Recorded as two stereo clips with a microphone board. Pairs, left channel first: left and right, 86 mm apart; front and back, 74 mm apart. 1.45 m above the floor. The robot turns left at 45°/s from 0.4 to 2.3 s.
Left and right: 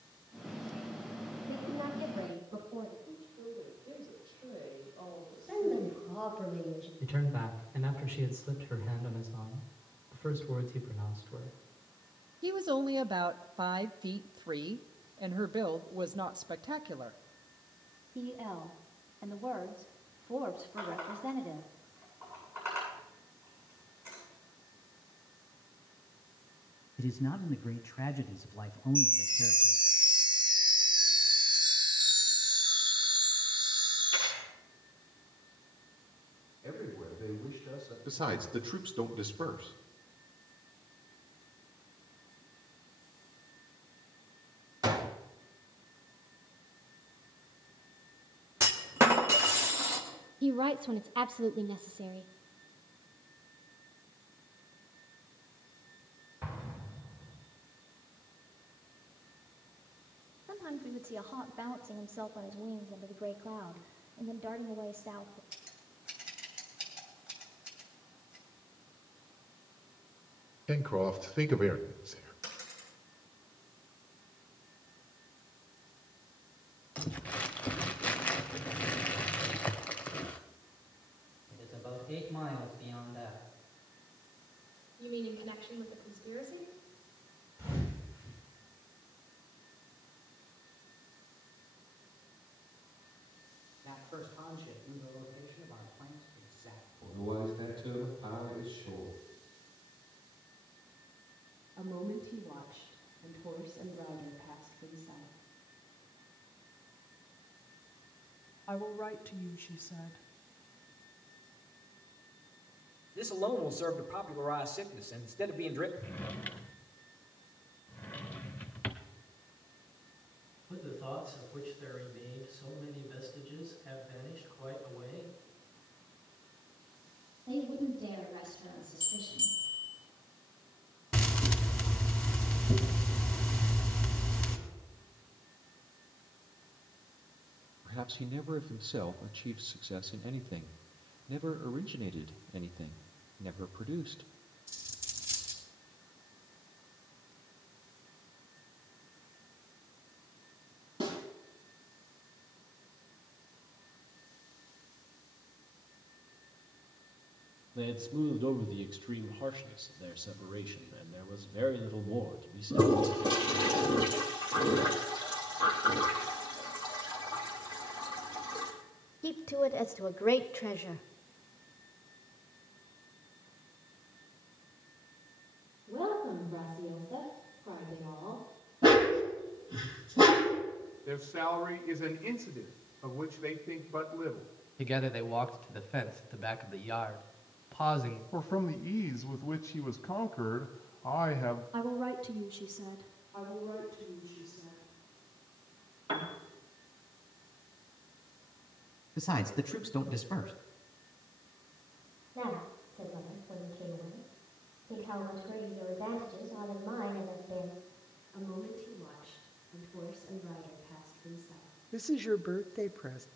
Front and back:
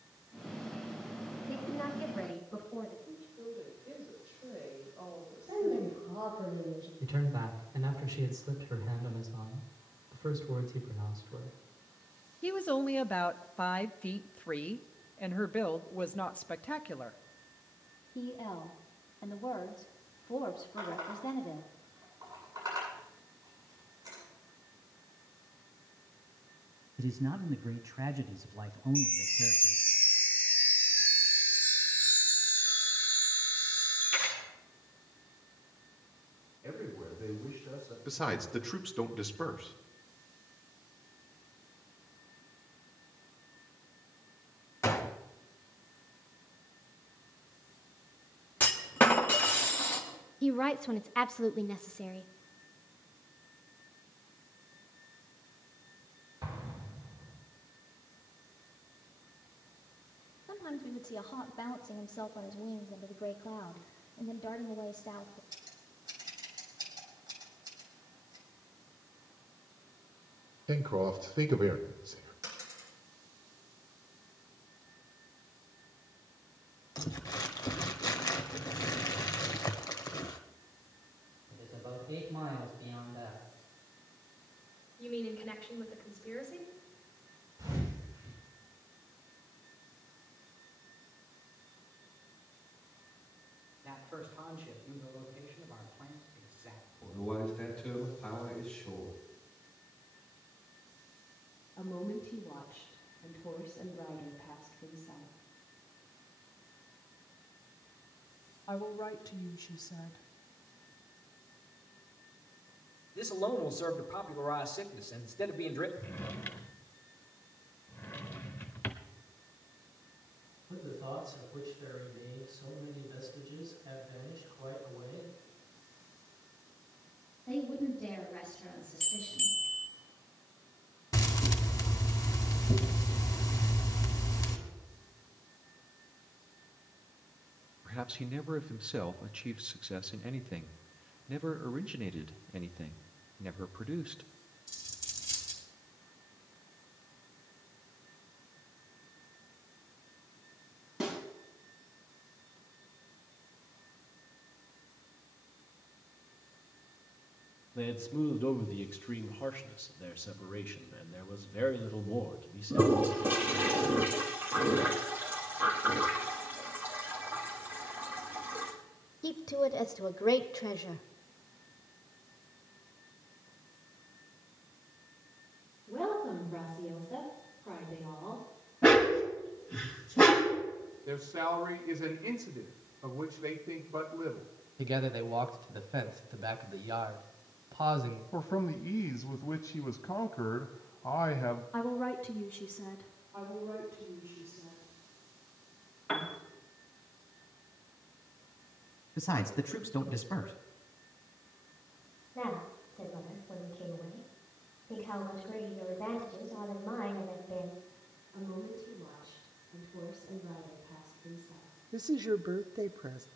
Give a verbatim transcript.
Taking off your brace before the So there is a tray all the And then same. properly. He turned back, and after she had slipped her hand on his arm, the first words he pronounced were, He was only about five feet three, and her build was not spectacular. P L, and the words, Forbes for representative. It is not in the great tragedies of life only that characters... Everywhere they wished us... Besides, the troops don't disperse. He writes when it's absolutely necessary. Sometimes we would see a hawk balancing himself on his wings under the gray cloud, and then darting away south. Pencroft, think of airplanes here. It is about eight miles beyond that. You mean in connection with the conspiracy? That first township knew the location of our plant exactly. Otherwise, that term of power is short. A moment he watched, and horse and rider passed for the south. I will write to you, she said. This alone will serve to popularize sickness, and instead of being driven... Would the thoughts of which there remained so many vestiges have vanished quite away? They wouldn't dare arrest her on suspicion. Perhaps he never of himself achieved success in anything, never originated anything, never produced. They had smoothed over the extreme harshness of their separation, and there was very little more to be said. Keep to it as to a great treasure. Welcome, Graciosa, cried they all. Their salary is an incident of which they think but little. Together they walked to the fence at the back of the yard, pausing. For from the ease with which he was conquered, I have... I will write to you, she said. I will write to you, she said. Besides, the troops don't disperse. Now, said Mother, when we came away, think how much greater your advantages are than mine and have been. A moment he watched, and horse and rider passed from sight. This is your birthday present.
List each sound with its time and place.
1.5 s a woman speaking: 55° right, 8 m; by 3.0 s 95° right, 8 m
3.0 s a woman speaking: 110° right, 8.5 m
5.5 s a woman speaking: 175° right, 8 m
7.0 s a man speaking: 155° right, 3 m
12.4 s a woman speaking: 70° right, 0.6 m
18.1 s a woman speaking: 25° right, 1.7 m
20.8 s a running tap: 150° right, 8.5 m
27.0 s a man speaking: 140° left, 0.7 m
28.9 s a chime: 70° right, 0.9 m
34.1 s a camera shutter: 105° right, 7 m
36.6 s a man speaking: 130° right, 4.5 m
38.0 s a man speaking: 90° right, 1.3 m
44.8 s a gunshot: 50° right, 1.1 m
48.6 s a clunk: 50° right, 1.4 m
50.4 s a woman speaking: 80° right, 0.6 m
56.4 s an explosion: 155° right, 2 m
60.5 s a woman speaking: 30° right, 1.5 m
65.5 s scissors: 170° right, 2.5 m
70.7 s a man speaking: 170° right, 1.1 m
72.4 s a dropped coin: 140° right, 6 m
77.0 s crumpling: 20° left, 1.0 m
81.5 s a man speaking: 160° right, 3 m
85.0 s a woman speaking: 75° right, 6 m
87.6 s a thud: 145° right, 7.5 m
93.8 s a man speaking: 110° right, 6 m
97.0 s a man speaking: 75° right, 8 m
101.8 s a woman speaking: 50° right, 2 m
108.7 s a woman speaking: 25° left, 1.0 m
113.2 s a man speaking: 30° right, 2.0 m
116.0 s a drawer: 30° left, 0.8 m
120.7 s a man speaking: 165° right, 9 m
127.5 s a woman speaking: 70° right, 5.5 m
129.0 s a bell: 85° right, 6.5 m
131.1 s a thud: 15° left, 1.8 m
137.8 s a man speaking: 105° right, 0.8 m
144.7 s a dropped coin: 35° right, 2.5 m
151.0 s a snare drum: 95° right, 6 m
157.8 s a man speaking: 65° right, 1.3 m
162.7 s a toilet flushing: 120° right, 3 m
169.2 s a woman speaking: 30° left, 0.7 m
175.9 s a woman speaking: 85° right, 6 m
178.8 s a dog barking: 75° right, 4 m
181.1 s a man speaking: 150° right, 1.6 m
184.8 s a man speaking: 170° left, 1.1 m
188.3 s a man speaking: 40° left, 0.8 m
191.7 s a woman speaking: 65° right, 2.5 m
193.3 s a woman speaking: 125° right, 6 m
196.1 s a piano: 80° right, 2 m
199.2 s a man speaking: 30° left, 1.0 m
202.3 s a woman speaking: 60° right, 4 m
208.3 s a woman speaking: 170° right, 6.5 m
211.9 s a woman speaking: straight behind, 0.6 m